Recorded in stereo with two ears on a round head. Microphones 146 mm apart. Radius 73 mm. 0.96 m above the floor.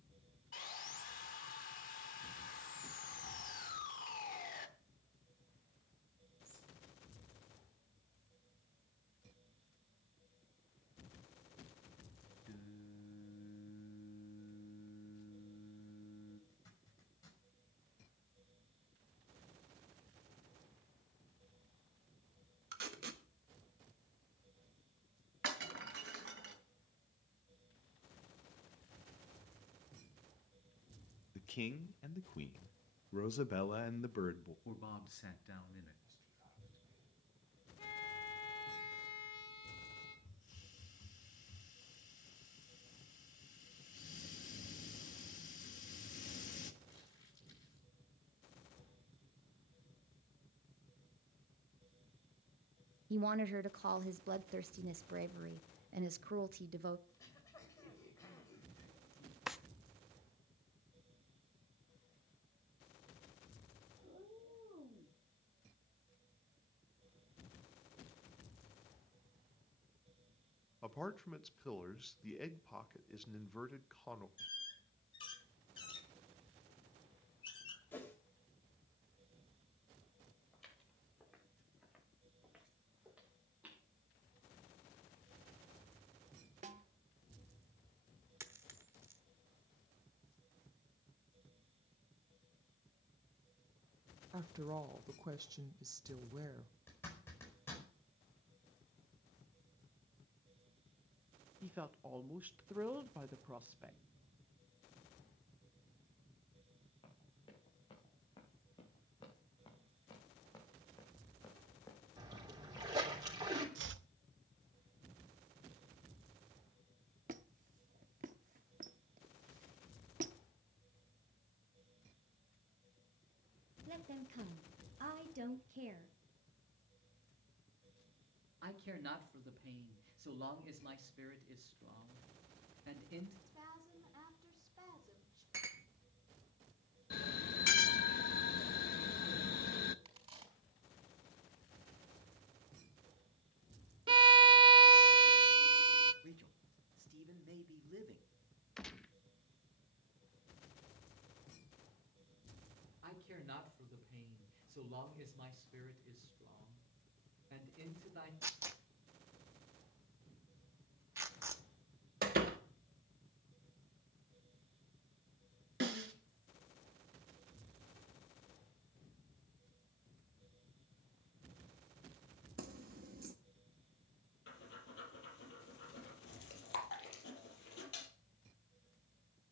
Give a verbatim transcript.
The king and the queen, Rosabella and the bird boy. Poor Bob sat down in it. He wanted her to call his bloodthirstiness bravery and his cruelty devote. Apart from its pillars, the egg pocket is an inverted conoid. After all, the question is still where. He felt almost thrilled by the prospect. Let them come. I don't care. I care not for the pain, so long as my spirit is strong. And in spasm after spasm. Rachel, Stephen may be living. I care not for the pain, so long as my spirit is strong. And into thy...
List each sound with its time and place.
0.5 s sawing: 50° left (ahead or behind), 1.2 m
6.4 s a bird: 25° right (ahead or behind), 5 m
12.5 s singing: 55° left (ahead or behind), 1.3 m
16.5 s a zipper: 20° left (ahead or behind), 5.5 m
22.7 s tape being pulled: 65° right (ahead or behind), 1.5 m
25.4 s breaking glass: 85° right, 3 m
31.4 s a man speaking: 45° left (ahead or behind), 0.7 m
34.6 s a man speaking: 75° left (ahead or behind), 1.2 m
36.0 s whispering: 20° right (ahead or behind), 5 m
37.8 s a violin: 30° left (ahead or behind), 3 m
40.2 s a hiss: 50° left (ahead or behind), 1.6 m
46.8 s crumpling: 20° left (ahead or behind), 8 m
53.1 s a woman speaking: 60° right (ahead or behind), 0.6 m
57.1 s throat clearing: 20° left (ahead or behind), 2.5 m
59.5 s a drawer: centre (ahead or behind), 0.6 m
64.0 s a cat meowing: 45° right (ahead or behind), 6 m
70.8 s a man speaking: centre (ahead or behind), 0.8 m
74.4 s a squeak: 30° left (ahead or behind), 2.5 m
77.9 s a whoosh: 15° left (ahead or behind), 2.5 m
80.5 s footsteps: centre (ahead or behind), 7 m; by 83.9 s 10° right (ahead or behind), 5.5 m
86.6 s a snare drum: 45° right (ahead or behind), 1.0 m
88.4 s a dropped coin: 15° right (ahead or behind), 1.1 m
94.3 s a woman speaking: 25° right (ahead or behind), 0.6 m
96.9 s a zipper: 15° left (ahead or behind), 5 m
101.6 s a woman speaking: 10° right (ahead or behind), 0.6 m
107.0 s running footsteps: 30° left (ahead or behind), 5.5 m; by 112.9 s 10° left (ahead or behind), 3 m
112.2 s a splash: 25° right (ahead or behind), 3 m
113.8 s chopping: 85° right, 0.6 m
117.3 s a squeak: 50° right (ahead or behind), 0.7 m
123.9 s a woman speaking: 50° right (ahead or behind), 0.9 m
128.6 s a man speaking: 70° right (ahead or behind), 2 m
133.5 s a woman speaking: 25° right (ahead or behind), 2.5 m
135.5 s a clink: 15° right (ahead or behind), 0.9 m
137.1 s a bell: 60° left (ahead or behind), 0.7 m
140.1 s a crack: 35° right (ahead or behind), 4 m
144.1 s a violin: 30° right (ahead or behind), 0.5 m
146.2 s a man speaking: 80° right, 1.6 m
148.8 s a gunshot: 5° left (ahead or behind), 0.6 m
153.0 s a man speaking: 60° right (ahead or behind), 3 m
158.4 s tearing paper: 15° right (ahead or behind), 0.9 m
162.2 s a door slam: 55° right (ahead or behind), 1.5 m
165.8 s a snare drum: 75° right (ahead or behind), 2.5 m
172.6 s keys jangling: 60° right (ahead or behind), 1.0 m
174.5 s breathing: 75° left (ahead or behind), 4 m